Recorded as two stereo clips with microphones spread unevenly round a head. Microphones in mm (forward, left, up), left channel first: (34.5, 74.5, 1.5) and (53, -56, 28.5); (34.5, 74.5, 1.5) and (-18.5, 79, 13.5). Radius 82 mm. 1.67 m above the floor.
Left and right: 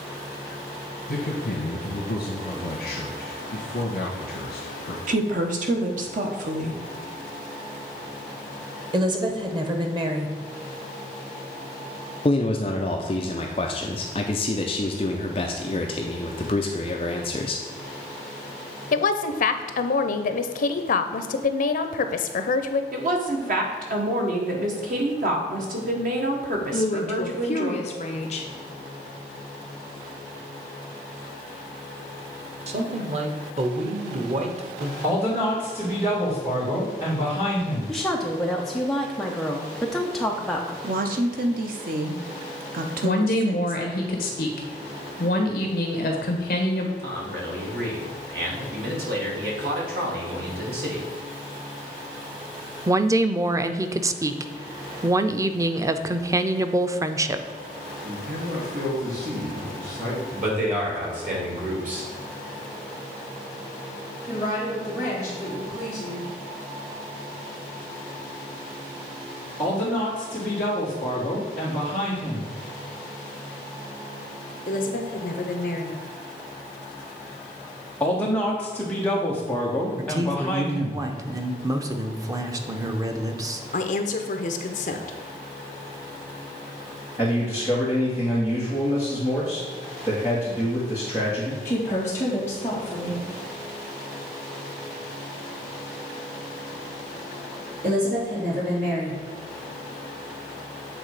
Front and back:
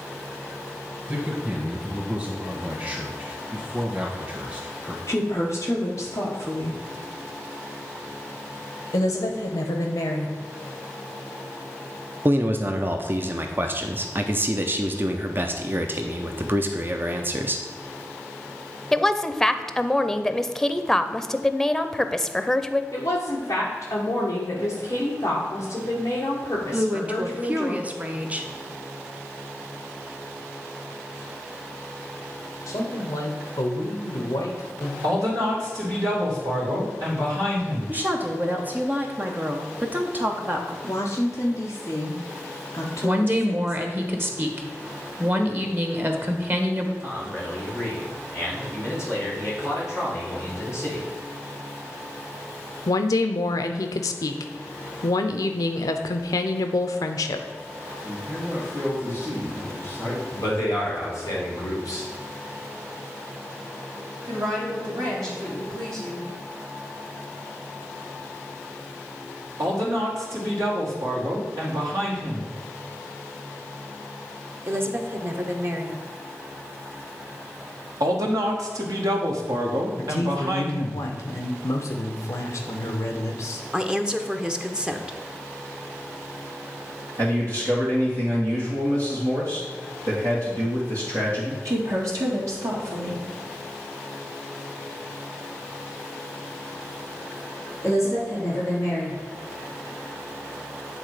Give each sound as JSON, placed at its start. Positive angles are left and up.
{"t": 1.1, "sound": "a man speaking", "azimuth_deg": 115, "distance_m": 1.4}
{"t": 5.1, "sound": "a woman speaking", "azimuth_deg": -75, "distance_m": 1.0}
{"t": 8.9, "sound": "a woman speaking", "azimuth_deg": -35, "distance_m": 1.1}
{"t": 12.2, "sound": "a man speaking", "azimuth_deg": 160, "distance_m": 0.5}
{"t": 18.9, "sound": "a woman speaking", "azimuth_deg": 85, "distance_m": 0.6}
{"t": 22.9, "sound": "a woman speaking", "azimuth_deg": -70, "distance_m": 1.6}
{"t": 26.7, "sound": "a woman speaking", "azimuth_deg": 145, "distance_m": 0.6}
{"t": 32.7, "sound": "a man speaking", "azimuth_deg": -45, "distance_m": 1.1}
{"t": 35.0, "sound": "a man speaking", "azimuth_deg": -160, "distance_m": 2.5}
{"t": 37.9, "sound": "a woman speaking", "azimuth_deg": -165, "distance_m": 0.7}
{"t": 40.8, "sound": "a woman speaking", "azimuth_deg": -75, "distance_m": 0.9}
{"t": 43.0, "sound": "a woman speaking", "azimuth_deg": 135, "distance_m": 1.3}
{"t": 47.0, "sound": "a man speaking", "azimuth_deg": -100, "distance_m": 1.8}
{"t": 52.9, "sound": "a woman speaking", "azimuth_deg": -20, "distance_m": 0.5}
{"t": 58.0, "sound": "a man speaking", "azimuth_deg": -115, "distance_m": 1.8}
{"t": 60.3, "sound": "a man speaking", "azimuth_deg": -60, "distance_m": 3.5}
{"t": 64.2, "sound": "a woman speaking", "azimuth_deg": -175, "distance_m": 3.0}
{"t": 69.6, "sound": "a man speaking", "azimuth_deg": 180, "distance_m": 2.0}
{"t": 74.7, "sound": "a woman speaking", "azimuth_deg": 140, "distance_m": 1.0}
{"t": 78.0, "sound": "a man speaking", "azimuth_deg": 180, "distance_m": 1.1}
{"t": 80.0, "sound": "a man speaking", "azimuth_deg": -40, "distance_m": 0.8}
{"t": 83.7, "sound": "a woman speaking", "azimuth_deg": 120, "distance_m": 0.7}
{"t": 87.2, "sound": "a man speaking", "azimuth_deg": -160, "distance_m": 2.0}
{"t": 91.7, "sound": "a woman speaking", "azimuth_deg": 175, "distance_m": 1.8}
{"t": 97.8, "sound": "a woman speaking", "azimuth_deg": -95, "distance_m": 2.5}